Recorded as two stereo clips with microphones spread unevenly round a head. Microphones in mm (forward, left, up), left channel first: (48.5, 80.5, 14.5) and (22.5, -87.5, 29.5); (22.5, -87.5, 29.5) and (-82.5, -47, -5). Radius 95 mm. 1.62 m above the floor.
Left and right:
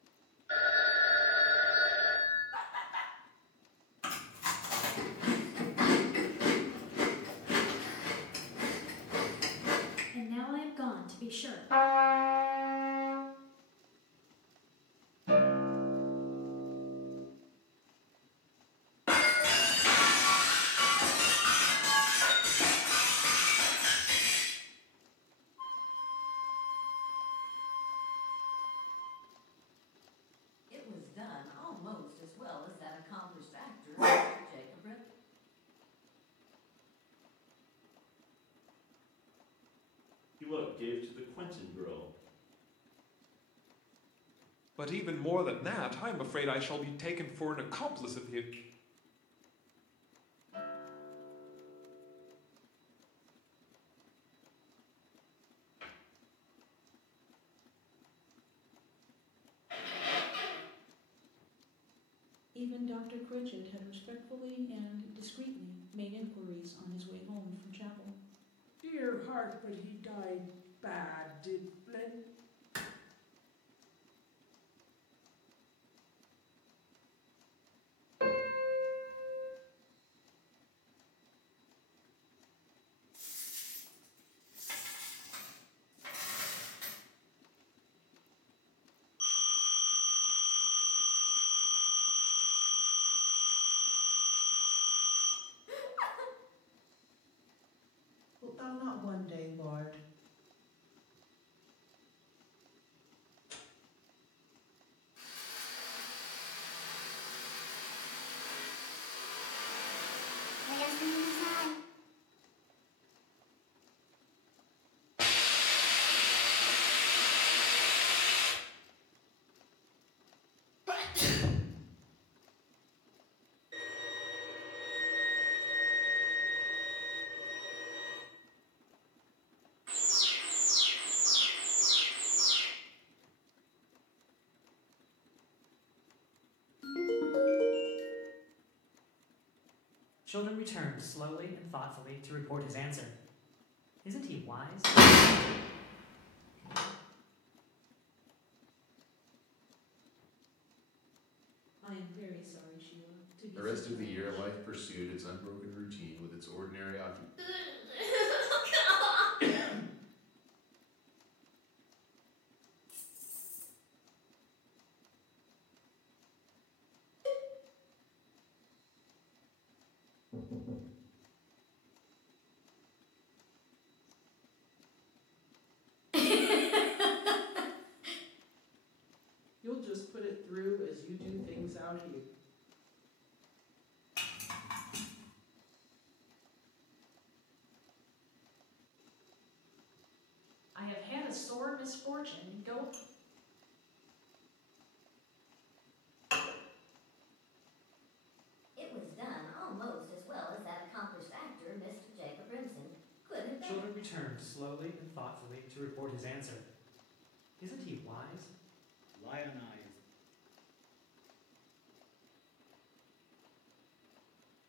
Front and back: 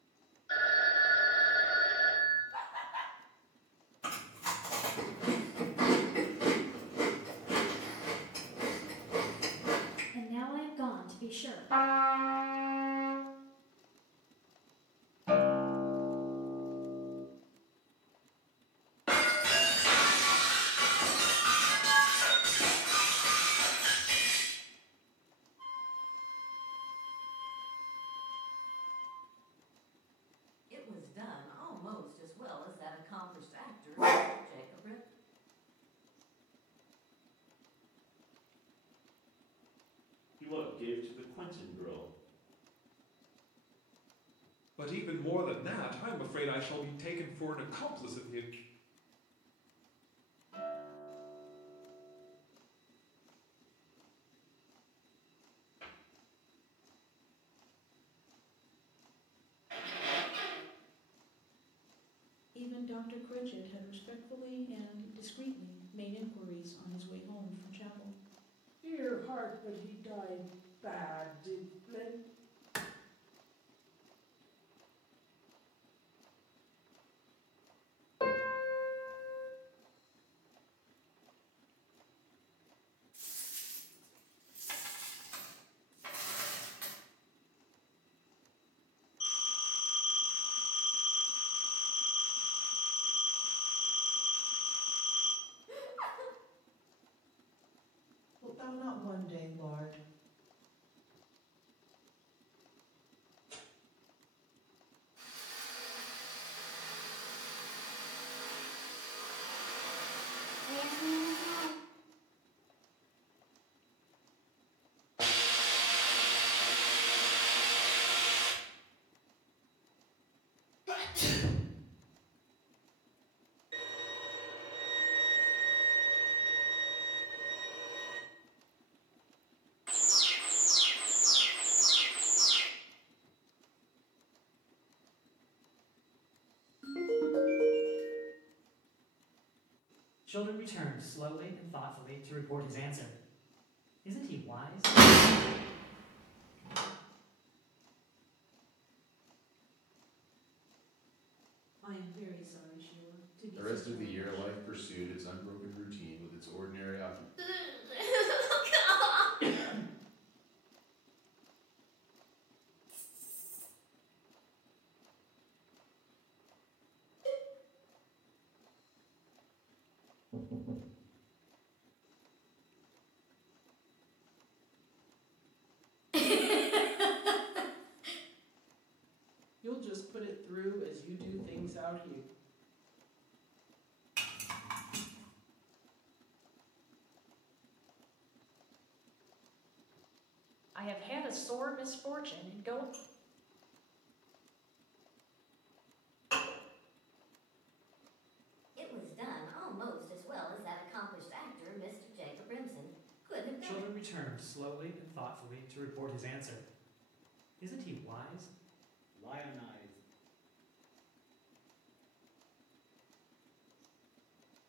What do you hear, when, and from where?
0.5 s a phone ringing: 30° right, 1.1 m
2.5 s laughter: 60° left, 0.9 m
4.0 s chewing: 45° left, 1.7 m
10.1 s a woman speaking: 5° right, 1.7 m
11.7 s a trumpet: 120° left, 1.3 m
15.3 s a guitar: 115° right, 1.0 m
19.1 s breaking glass: 10° left, 0.7 m
25.6 s a flute: straight ahead, 1.0 m
30.7 s a woman speaking: 150° left, 1.1 m
34.0 s a dog barking: 50° left, 1.1 m
40.4 s a man speaking: 5° right, 1.7 m
44.8 s a man speaking: 5° right, 0.5 m
48.5 s a finger snap: 10° right, 1.2 m
50.5 s a guitar: 150° right, 1.4 m
55.8 s a cupboard door: 45° left, 1.6 m
59.7 s a squeak: 130° left, 0.9 m
62.5 s a woman speaking: 40° right, 0.6 m
68.8 s a woman speaking: 75° left, 0.6 m
72.8 s a clap: 105° right, 0.7 m
78.2 s a piano: 70° right, 0.7 m
83.1 s a dropped coin: 105° right, 1.0 m
89.2 s a phone ringing: 25° left, 1.9 m
95.7 s laughter: 60° left, 0.7 m
98.4 s a woman speaking: 15° left, 1.9 m
103.5 s tearing paper: 85° left, 0.8 m
105.2 s sawing: 80° left, 1.2 m
110.7 s a woman speaking: 35° left, 0.5 m
115.2 s a hiss: 80° left, 0.7 m
120.9 s a sneeze: 15° right, 0.7 m
123.7 s a violin: 160° right, 1.3 m
129.9 s an alarm: 105° right, 0.6 m
136.8 s a ringtone: 65° left, 0.5 m
140.3 s a man speaking: 5° left, 0.7 m
144.8 s a door slam: 140° left, 0.7 m
151.8 s a woman speaking: 130° left, 0.8 m
153.6 s a man speaking: 10° right, 1.5 m
157.4 s crying: 140° right, 1.1 m
159.4 s a cough: 50° left, 1.3 m
162.9 s keys jangling: 115° left, 0.6 m
167.2 s a cowbell: straight ahead, 1.1 m
170.3 s knocking: 165° left, 0.6 m
176.1 s a giggle: 35° right, 0.7 m
179.6 s a woman speaking: straight behind, 0.7 m
181.2 s knocking: 175° right, 1.3 m
184.2 s a rattle: 155° left, 0.7 m
190.8 s a woman speaking: 120° right, 0.9 m
192.9 s dishes clattering: 45° left, 1.7 m
198.8 s a woman speaking: straight behind, 1.6 m
203.6 s a man speaking: 150° left, 0.7 m
209.1 s a man speaking: 55° left, 0.7 m